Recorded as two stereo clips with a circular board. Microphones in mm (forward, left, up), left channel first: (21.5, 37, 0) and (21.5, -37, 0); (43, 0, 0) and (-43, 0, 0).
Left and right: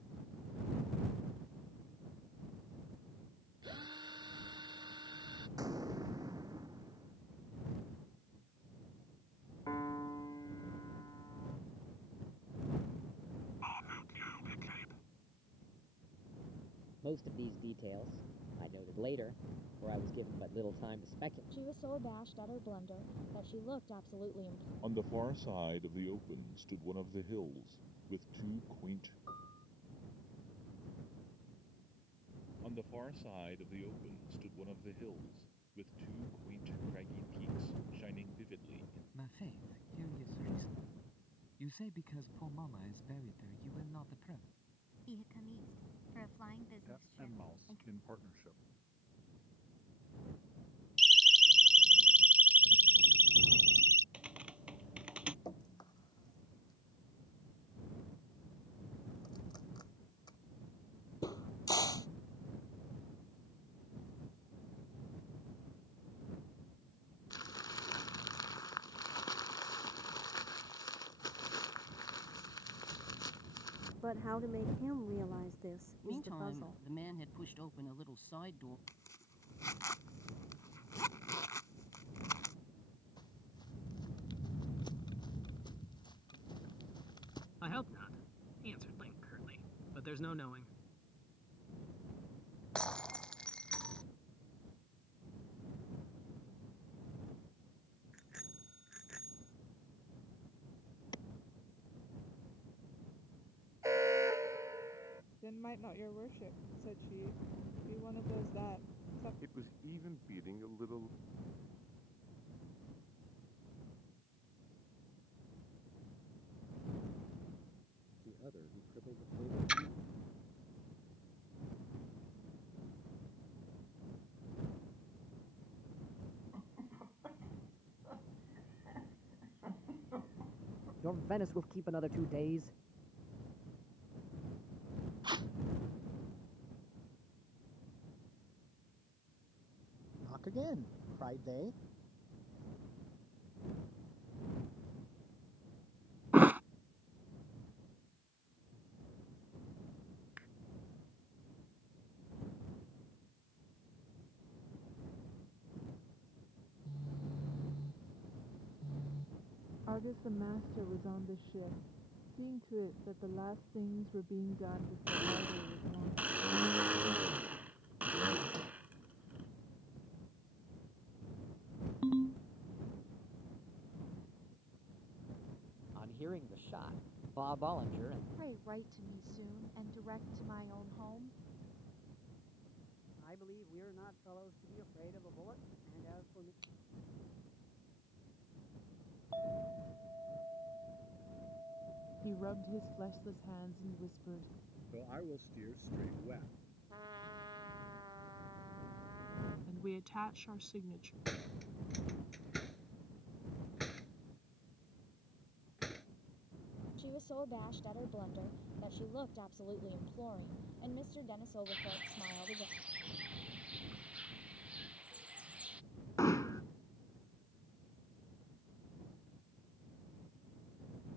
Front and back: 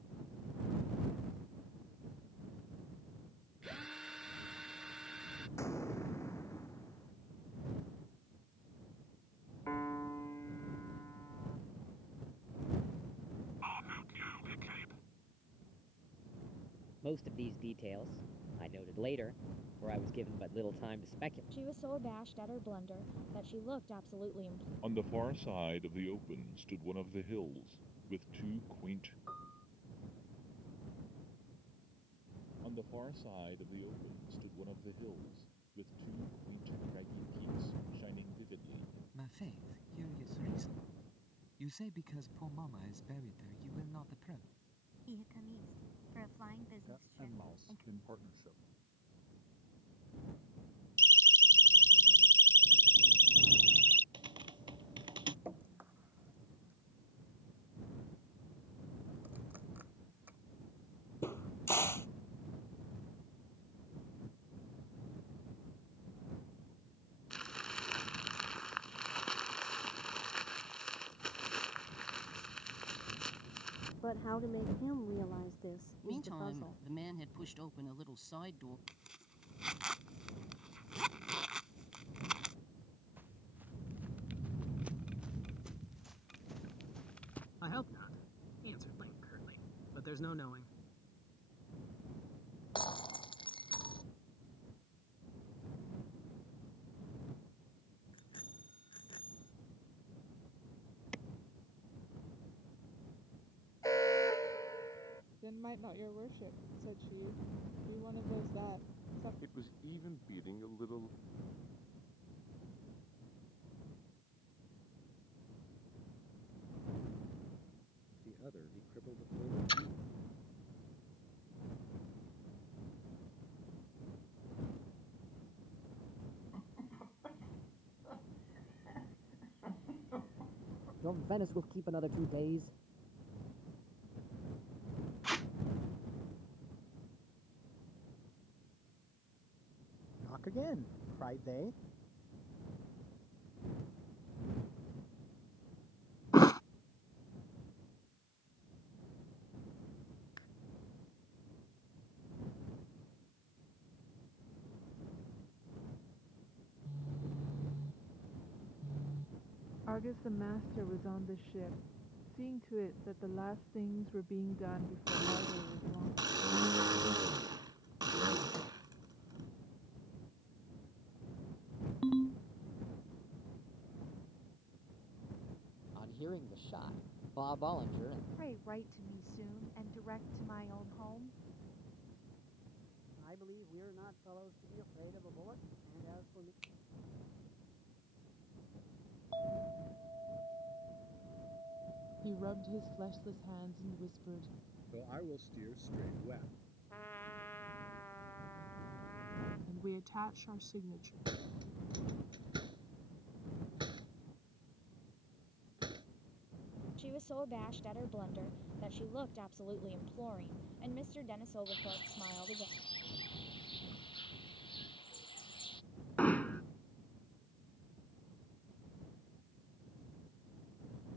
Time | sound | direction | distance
3.6 | a drill | 95° right | ?
5.6 | an explosion | 55° right | ?
9.7 | a piano | 60° left | ?
13.6 | whispering | 125° left | ?
17.0 | a man speaking | 90° right | ?
21.5 | a woman speaking | 85° left | ?
24.8 | a man speaking | 105° right | ?
29.3 | a piano | 95° left | ?
32.6 | a man speaking | 170° right | ?
39.1 | a man speaking | 100° left | ?
45.1 | a woman speaking | 140° left | ?
46.9 | a man speaking | 160° right | ?
51.0 | a siren | 5° left | ?
54.1 | typing on a keyboard | 165° right | ?
55.5 | dripping | 110° left | ?
61.2 | a crack | 60° left | ?
67.3 | crumpling | 80° left | ?
74.0 | a woman speaking | 40° right | ?
76.0 | a woman speaking | 90° left | ?
78.9 | a zipper | 100° left | ?
83.2 | footsteps | 110° left | ?
87.6 | a woman speaking | 20° left | ?
92.8 | breaking glass | 10° left | ?
98.1 | a bicycle bell | 5° right | ?
101.1 | a clap | 80° left | ?
103.8 | an alarm | 45° right | ?
105.4 | a woman speaking | 140° left | ?
109.4 | a man speaking | 40° right | ?
118.1 | a man speaking | 100° right | ?
119.7 | a splash | 15° right | ?
126.5 | laughter | 60° right | ?
131.0 | a man speaking | 165° right | ?
135.2 | tape being pulled | 90° right | ?
140.2 | a man speaking | 60° right | ?
146.3 | a thud | 30° right | ?
150.4 | a clap | 20° right | ?
156.8 | a phone buzzing | 110° left | ?
159.9 | a woman speaking | 85° right | ?
165.1 | a blender | 155° right | ?
168.5 | a sliding door | 85° right | ?
172.0 | a ringtone | 80° right | ?
175.9 | a man speaking | 25° right | ?
178.4 | a woman speaking | 60° right | ?
183.2 | a man speaking | 140° left | ?
186.6 | a finger snap | 95° right | ?
189.3 | a clink | 145° right | ?
192.2 | a woman speaking | 140° left | ?
194.9 | a man speaking | 140° right | ?
196.9 | a trumpet | 65° right | ?
199.7 | a woman speaking | 170° right | ?
201.2 | a door slam | straight behind | ?
207.0 | a woman speaking | 80° left | ?
211.7 | a bird | 15° right | ?
216.2 | hammering | 65° left | ?